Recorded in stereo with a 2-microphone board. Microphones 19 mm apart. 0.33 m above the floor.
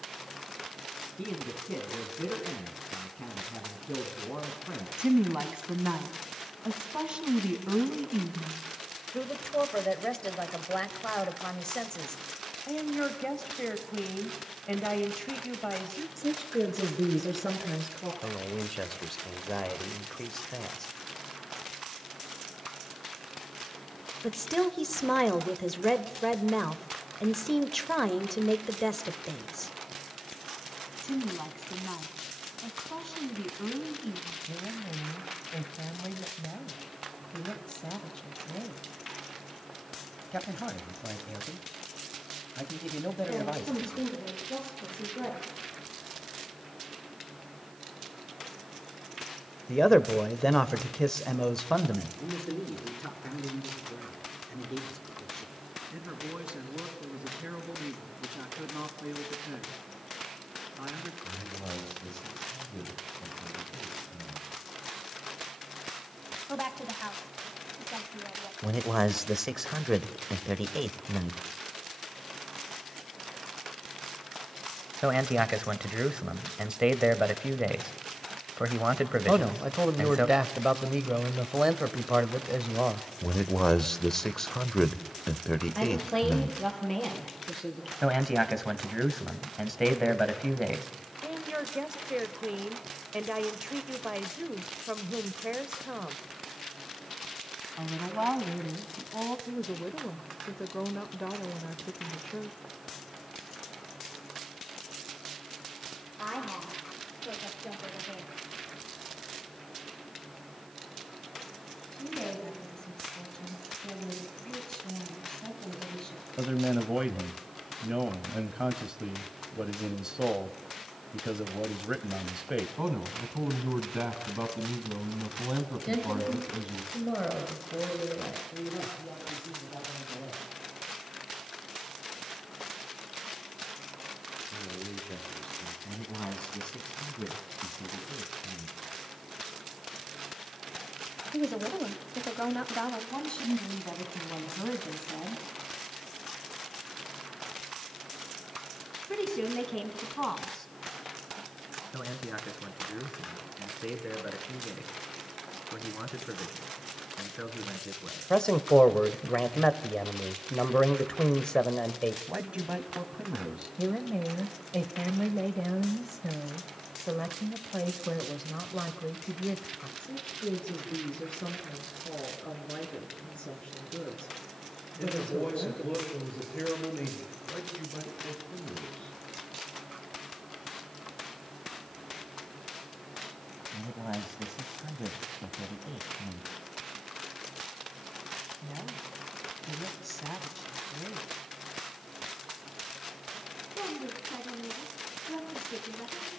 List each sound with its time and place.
1.2 s a man speaking: 70° left (ahead or behind), 3 m
5.0 s a woman speaking: 50° right (ahead or behind), 3.5 m
9.1 s a woman speaking: 40° left (ahead or behind), 1.6 m
12.7 s a woman speaking: 20° left (ahead or behind), 2 m
16.2 s a woman speaking: 10° right (ahead or behind), 4 m
18.2 s a man speaking: 15° left (ahead or behind), 1.2 m
24.2 s a woman speaking: 10° left (ahead or behind), 1.2 m
31.0 s a woman speaking: 15° left (ahead or behind), 2.5 m
34.5 s a woman speaking: 55° left (ahead or behind), 1.6 m
36.4 s a woman speaking: 45° left (ahead or behind), 1.6 m
40.3 s a man speaking: 40° left (ahead or behind), 2.0 m
43.3 s a woman speaking: 45° left (ahead or behind), 8 m
49.7 s a man speaking: 25° left (ahead or behind), 1.2 m
52.2 s a man speaking: 35° left (ahead or behind), 4.5 m
55.9 s a man speaking: 65° right (ahead or behind), 3.5 m
61.2 s a man speaking: 45° left (ahead or behind), 7.5 m
66.5 s a woman speaking: 5° left (ahead or behind), 2.5 m
68.6 s a man speaking: 15° right (ahead or behind), 1.0 m
75.0 s a man speaking: 45° right (ahead or behind), 1.3 m
79.3 s a man speaking: 30° right (ahead or behind), 1.3 m
83.2 s a man speaking: 20° left (ahead or behind), 0.9 m
85.8 s a woman speaking: 15° left (ahead or behind), 6.5 m
88.0 s a man speaking: 5° right (ahead or behind), 2 m
91.2 s a woman speaking: 35° right (ahead or behind), 1.2 m
97.8 s a woman speaking: 20° right (ahead or behind), 2 m
99.5 s a woman speaking: 20° left (ahead or behind), 0.9 m
106.2 s a woman speaking: 15° left (ahead or behind), 6.5 m
111.9 s a woman speaking: 40° left (ahead or behind), 7 m
116.4 s a man speaking: 35° right (ahead or behind), 1.3 m
122.8 s a man speaking: 40° right (ahead or behind), 2.5 m
125.8 s a woman speaking: 30° left (ahead or behind), 4.5 m
128.5 s a man speaking: 80° left, 8 m
134.5 s a man speaking: 75° left (ahead or behind), 4.5 m
135.8 s a man speaking: 55° left (ahead or behind), 3 m
141.3 s a woman speaking: 15° left (ahead or behind), 2 m
143.1 s a woman speaking: 55° left (ahead or behind), 3 m
149.1 s a woman speaking: 30° left (ahead or behind), 3.5 m
151.9 s a man speaking: 20° right (ahead or behind), 3.5 m
158.3 s a man speaking: 40° left (ahead or behind), 1.2 m
162.3 s a man speaking: 60° right (ahead or behind), 2 m
163.8 s a woman speaking: 5° left (ahead or behind), 1.3 m
170.0 s a woman speaking: 75° left (ahead or behind), 4.5 m
175.0 s a man speaking: 60° left (ahead or behind), 8 m
177.4 s a man speaking: 65° left (ahead or behind), 6 m
183.7 s a man speaking: 15° right (ahead or behind), 1.6 m
188.6 s a woman speaking: centre (ahead or behind), 3 m
193.8 s a woman speaking: 70° left (ahead or behind), 5 m